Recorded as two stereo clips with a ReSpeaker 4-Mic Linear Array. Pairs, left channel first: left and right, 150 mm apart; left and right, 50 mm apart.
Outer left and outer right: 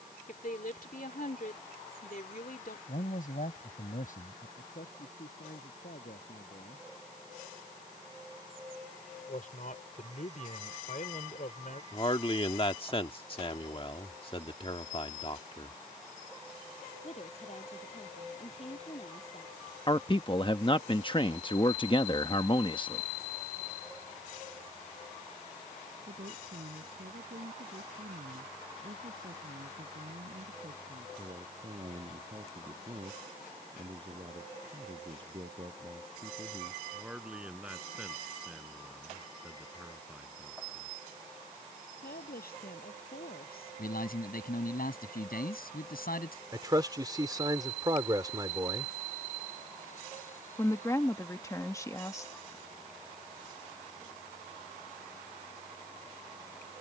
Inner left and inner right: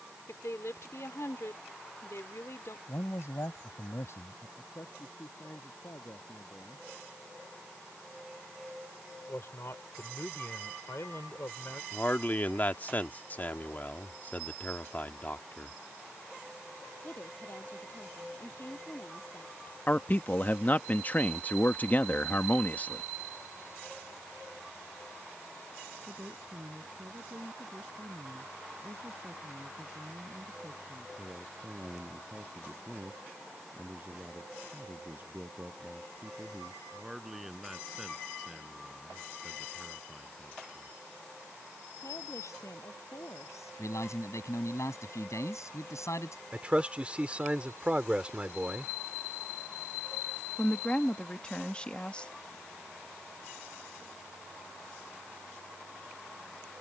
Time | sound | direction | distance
0.3 | a woman speaking | 65° left (ahead or behind) | ?
2.9 | a man speaking | 65° left (ahead or behind) | ?
4.6 | a man speaking | 70° left (ahead or behind) | ?
9.3 | a man speaking | 60° left (ahead or behind) | ?
11.9 | a man speaking | 35° left (ahead or behind) | ?
17.0 | a woman speaking | 45° left (ahead or behind) | ?
19.9 | a man speaking | 35° left (ahead or behind) | ?
26.1 | a woman speaking | 65° right (ahead or behind) | ?
31.2 | a man speaking | 35° right (ahead or behind) | ?
36.9 | a man speaking | 5° right (ahead or behind) | ?
42.0 | a woman speaking | 85° left | ?
43.8 | a man speaking | 75° left (ahead or behind) | ?
46.5 | a man speaking | 25° right (ahead or behind) | ?
50.6 | a woman speaking | 20° left (ahead or behind) | ?